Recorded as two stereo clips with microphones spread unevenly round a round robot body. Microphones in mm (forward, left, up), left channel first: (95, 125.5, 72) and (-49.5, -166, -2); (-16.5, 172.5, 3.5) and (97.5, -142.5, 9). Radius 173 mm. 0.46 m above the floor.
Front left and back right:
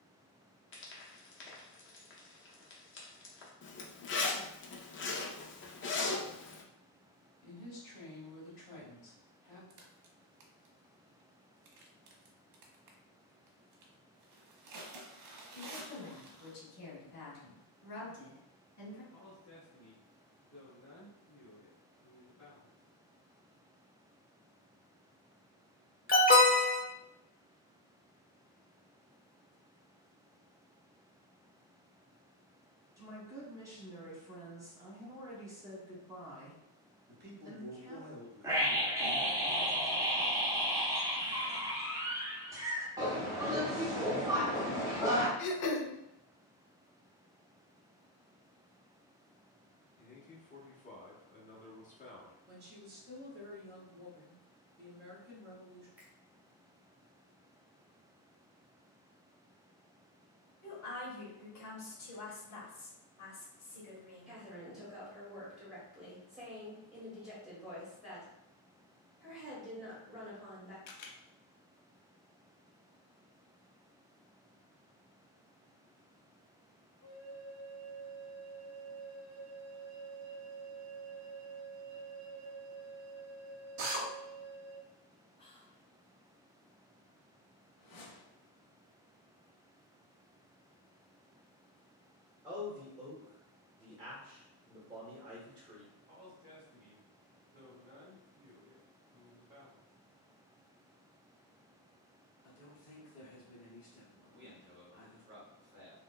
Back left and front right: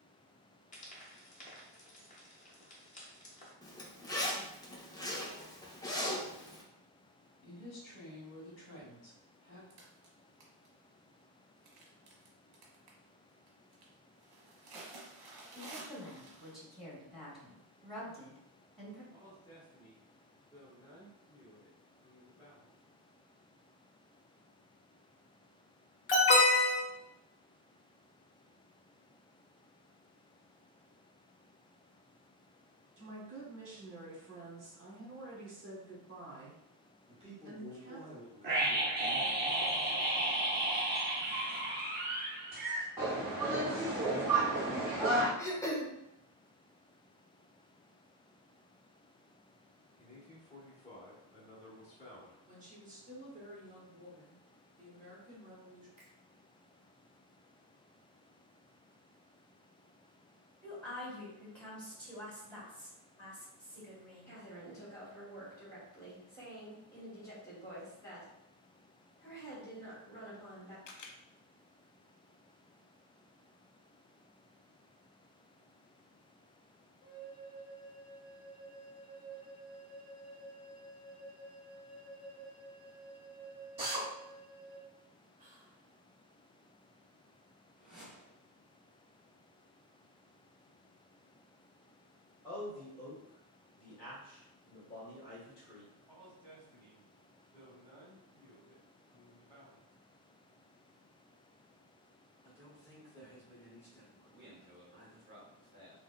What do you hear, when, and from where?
0.7 s frying: 85° left, 0.9 m
3.6 s a zipper: 55° left, 0.6 m
7.4 s a woman speaking: 60° left, 1.8 m
9.7 s a crack: 95° right, 1.3 m
15.6 s a woman speaking: 20° left, 1.8 m
19.1 s a man speaking: 35° left, 1.1 m
26.1 s an alarm: 130° left, 0.8 m
33.0 s a woman speaking: 65° right, 1.5 m
37.1 s a man speaking: 140° right, 1.1 m
38.4 s a scream: 80° right, 0.8 m
43.0 s a bird: 145° right, 1.1 m
45.4 s throat clearing: 30° left, 0.6 m
50.0 s a man speaking: 125° left, 0.8 m
52.5 s a woman speaking: 130° right, 1.3 m
56.0 s a finger snap: 90° right, 1.0 m
60.6 s a woman speaking: 25° left, 1.9 m
64.3 s a woman speaking: straight behind, 1.5 m
70.9 s a camera shutter: 75° left, 0.6 m
77.0 s a flute: 175° right, 0.7 m
83.8 s a drill: 145° right, 1.2 m
85.4 s whispering: 15° right, 1.0 m
87.8 s a whoosh: 20° left, 1.5 m
92.4 s a man speaking: 175° right, 1.1 m
96.1 s a man speaking: 155° right, 1.8 m
102.4 s a man speaking: 35° left, 1.5 m
104.2 s a man speaking: 110° right, 1.8 m